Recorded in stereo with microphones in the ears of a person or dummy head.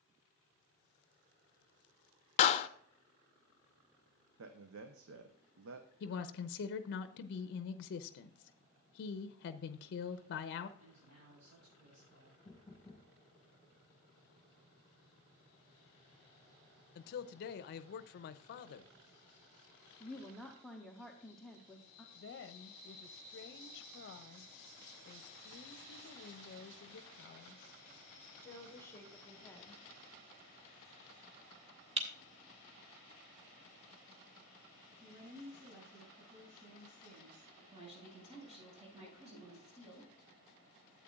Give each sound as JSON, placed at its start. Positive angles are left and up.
{"t": 2.4, "sound": "a clap", "side_deg": 35, "distance_m": 0.6}
{"t": 4.4, "sound": "a man speaking", "side_deg": -75, "distance_m": 0.8}
{"t": 6.0, "sound": "a woman speaking", "side_deg": 55, "distance_m": 0.6}
{"t": 10.8, "sound": "a woman speaking", "side_deg": -75, "distance_m": 4.0}
{"t": 12.4, "sound": "knocking", "side_deg": 20, "distance_m": 1.1}
{"t": 16.9, "sound": "a man speaking", "side_deg": 55, "distance_m": 0.6}
{"t": 20.0, "sound": "a woman speaking", "side_deg": 5, "distance_m": 0.8}
{"t": 22.1, "sound": "a woman speaking", "side_deg": 55, "distance_m": 0.6}
{"t": 28.4, "sound": "a woman speaking", "side_deg": 15, "distance_m": 1.4}
{"t": 32.0, "sound": "breaking glass", "side_deg": -35, "distance_m": 1.8}
{"t": 35.0, "sound": "a woman speaking", "side_deg": -50, "distance_m": 6.5}
{"t": 37.7, "sound": "a woman speaking", "side_deg": -30, "distance_m": 6.0}